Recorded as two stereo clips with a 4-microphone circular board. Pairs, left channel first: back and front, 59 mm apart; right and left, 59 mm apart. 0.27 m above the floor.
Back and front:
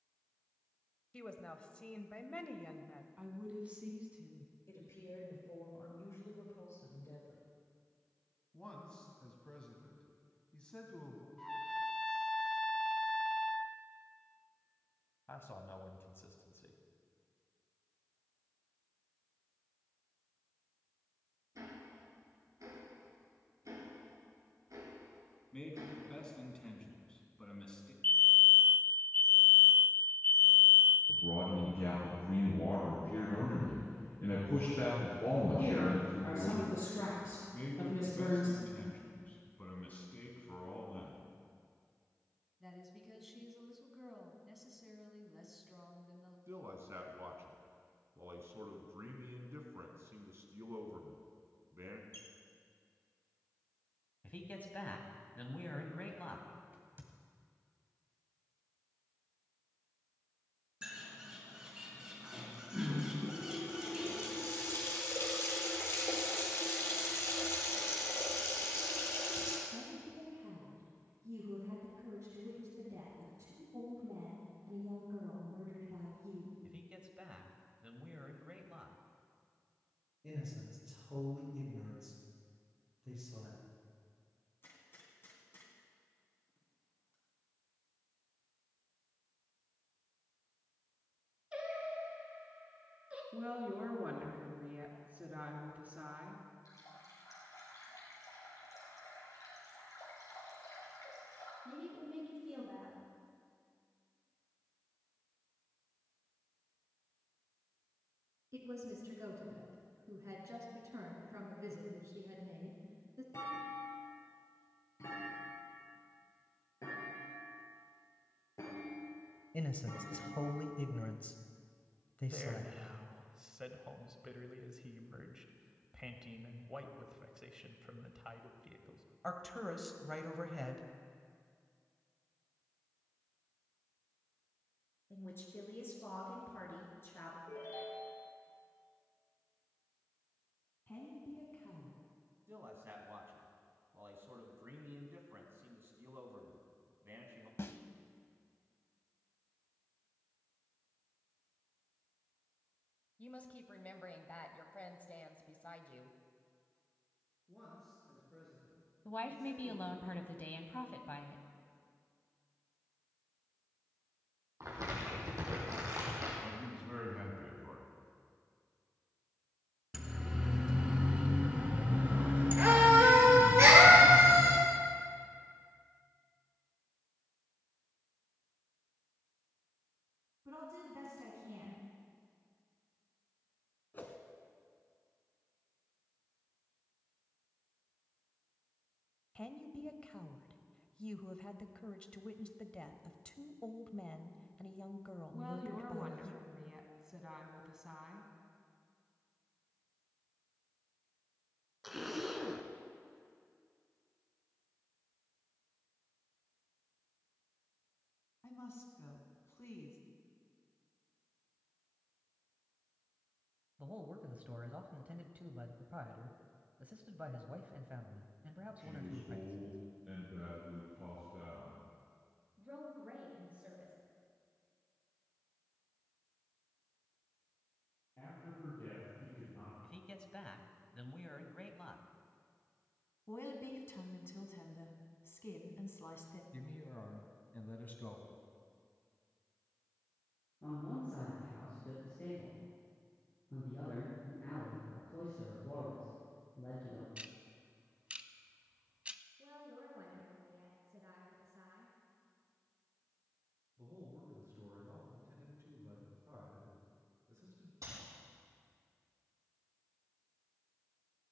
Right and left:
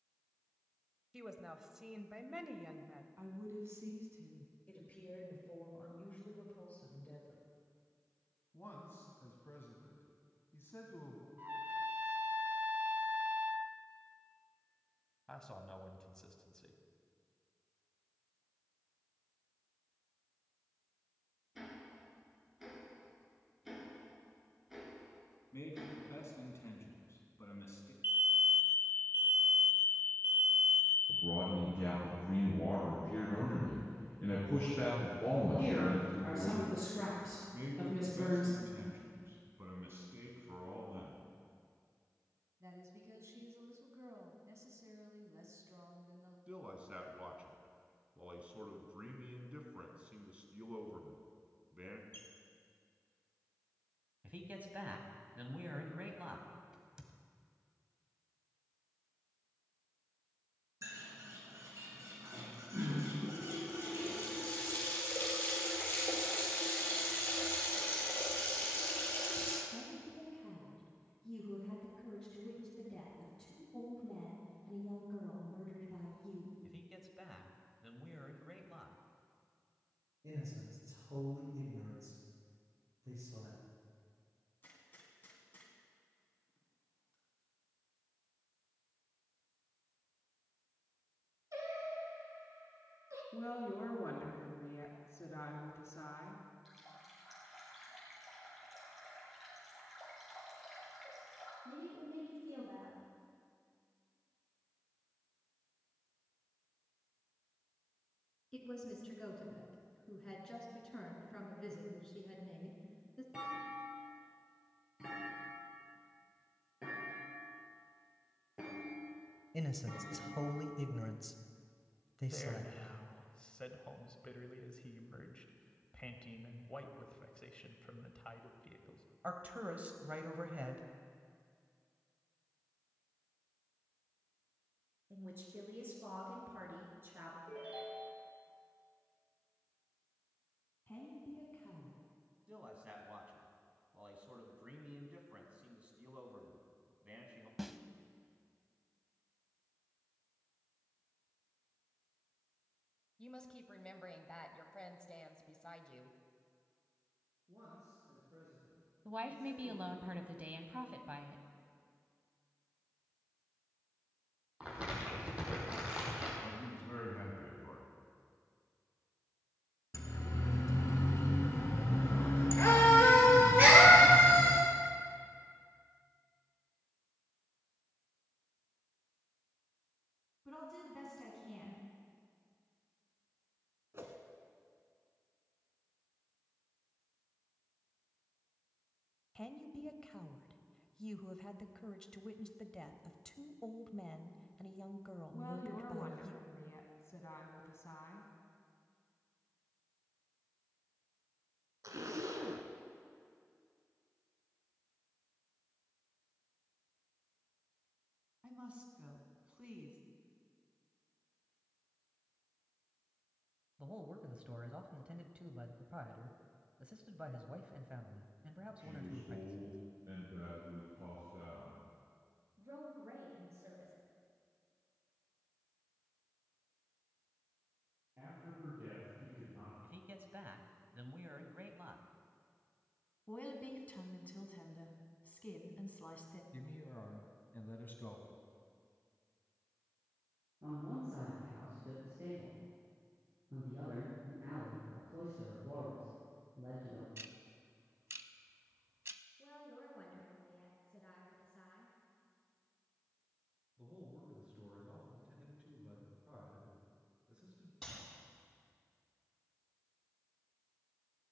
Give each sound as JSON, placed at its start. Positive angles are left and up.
{"t": 1.1, "sound": "a woman speaking", "azimuth_deg": 155, "distance_m": 1.0}
{"t": 3.2, "sound": "a woman speaking", "azimuth_deg": 60, "distance_m": 2.0}
{"t": 4.7, "sound": "a woman speaking", "azimuth_deg": -155, "distance_m": 5.5}
{"t": 8.5, "sound": "a man speaking", "azimuth_deg": -115, "distance_m": 1.9}
{"t": 11.4, "sound": "a trumpet", "azimuth_deg": 100, "distance_m": 0.6}
{"t": 15.3, "sound": "a man speaking", "azimuth_deg": -165, "distance_m": 1.5}
{"t": 21.6, "sound": "ticking", "azimuth_deg": 5, "distance_m": 2.0}
{"t": 25.5, "sound": "a man speaking", "azimuth_deg": -110, "distance_m": 2.5}
{"t": 28.0, "sound": "a fire alarm", "azimuth_deg": 130, "distance_m": 4.5}
{"t": 31.1, "sound": "a man speaking", "azimuth_deg": -155, "distance_m": 3.5}
{"t": 35.6, "sound": "a woman speaking", "azimuth_deg": -175, "distance_m": 4.5}
{"t": 37.5, "sound": "a man speaking", "azimuth_deg": 125, "distance_m": 2.5}
{"t": 42.6, "sound": "a woman speaking", "azimuth_deg": 85, "distance_m": 2.0}
{"t": 46.5, "sound": "a man speaking", "azimuth_deg": 25, "distance_m": 2.0}
{"t": 52.1, "sound": "a squeak", "azimuth_deg": -135, "distance_m": 1.7}
{"t": 54.2, "sound": "a man speaking", "azimuth_deg": 135, "distance_m": 2.0}
{"t": 56.7, "sound": "a crack", "azimuth_deg": 20, "distance_m": 1.7}
{"t": 60.8, "sound": "a bird", "azimuth_deg": 75, "distance_m": 3.5}
{"t": 63.3, "sound": "a running tap", "azimuth_deg": -145, "distance_m": 4.0}
{"t": 69.7, "sound": "a woman speaking", "azimuth_deg": -10, "distance_m": 5.0}
{"t": 76.6, "sound": "a man speaking", "azimuth_deg": 0, "distance_m": 1.6}
{"t": 80.2, "sound": "a man speaking", "azimuth_deg": 80, "distance_m": 6.5}
{"t": 84.6, "sound": "a gunshot", "azimuth_deg": -140, "distance_m": 3.0}
{"t": 91.5, "sound": "singing", "azimuth_deg": 70, "distance_m": 2.0}
{"t": 93.3, "sound": "a woman speaking", "azimuth_deg": -55, "distance_m": 3.0}
{"t": 96.7, "sound": "a running tap", "azimuth_deg": 180, "distance_m": 4.0}
{"t": 101.7, "sound": "a woman speaking", "azimuth_deg": 75, "distance_m": 7.0}
{"t": 108.5, "sound": "a woman speaking", "azimuth_deg": -10, "distance_m": 3.5}
{"t": 113.3, "sound": "a clunk", "azimuth_deg": 165, "distance_m": 6.0}
{"t": 119.5, "sound": "a man speaking", "azimuth_deg": -175, "distance_m": 0.9}
{"t": 122.3, "sound": "a man speaking", "azimuth_deg": -55, "distance_m": 1.2}
{"t": 129.2, "sound": "a woman speaking", "azimuth_deg": 90, "distance_m": 1.4}
{"t": 135.1, "sound": "a woman speaking", "azimuth_deg": 135, "distance_m": 3.5}
{"t": 137.5, "sound": "a ringtone", "azimuth_deg": 160, "distance_m": 6.5}
{"t": 140.9, "sound": "a woman speaking", "azimuth_deg": -140, "distance_m": 2.0}
{"t": 142.5, "sound": "a man speaking", "azimuth_deg": 30, "distance_m": 2.5}
{"t": 147.6, "sound": "a snare drum", "azimuth_deg": 175, "distance_m": 0.8}
{"t": 153.2, "sound": "a woman speaking", "azimuth_deg": -145, "distance_m": 1.1}
{"t": 157.5, "sound": "a man speaking", "azimuth_deg": 100, "distance_m": 4.0}
{"t": 159.1, "sound": "a woman speaking", "azimuth_deg": 140, "distance_m": 1.2}
{"t": 164.6, "sound": "crumpling", "azimuth_deg": 25, "distance_m": 4.0}
{"t": 166.4, "sound": "a man speaking", "azimuth_deg": -70, "distance_m": 2.5}
{"t": 169.9, "sound": "a siren", "azimuth_deg": -85, "distance_m": 2.0}
{"t": 173.6, "sound": "a gasp", "azimuth_deg": 35, "distance_m": 4.0}
{"t": 180.4, "sound": "a woman speaking", "azimuth_deg": -5, "distance_m": 2.5}
{"t": 183.9, "sound": "a whoosh", "azimuth_deg": 130, "distance_m": 1.3}
{"t": 189.3, "sound": "a woman speaking", "azimuth_deg": -145, "distance_m": 0.9}
{"t": 195.3, "sound": "a woman speaking", "azimuth_deg": -75, "distance_m": 2.5}
{"t": 201.8, "sound": "a zipper", "azimuth_deg": 85, "distance_m": 1.3}
{"t": 208.4, "sound": "a woman speaking", "azimuth_deg": 155, "distance_m": 2.0}
{"t": 213.8, "sound": "a man speaking", "azimuth_deg": 40, "distance_m": 1.1}
{"t": 218.8, "sound": "a man speaking", "azimuth_deg": 75, "distance_m": 4.0}
{"t": 222.6, "sound": "a woman speaking", "azimuth_deg": 65, "distance_m": 5.0}
{"t": 228.2, "sound": "a man speaking", "azimuth_deg": 135, "distance_m": 7.0}
{"t": 229.8, "sound": "a man speaking", "azimuth_deg": 115, "distance_m": 1.2}
{"t": 233.3, "sound": "a woman speaking", "azimuth_deg": -145, "distance_m": 1.9}
{"t": 236.5, "sound": "a man speaking", "azimuth_deg": -130, "distance_m": 2.0}
{"t": 240.6, "sound": "a man speaking", "azimuth_deg": 125, "distance_m": 5.0}
{"t": 247.2, "sound": "ticking", "azimuth_deg": 65, "distance_m": 0.6}
{"t": 249.4, "sound": "a woman speaking", "azimuth_deg": -20, "distance_m": 4.0}
{"t": 253.8, "sound": "a man speaking", "azimuth_deg": 25, "distance_m": 5.0}
{"t": 257.8, "sound": "a clap", "azimuth_deg": -5, "distance_m": 7.5}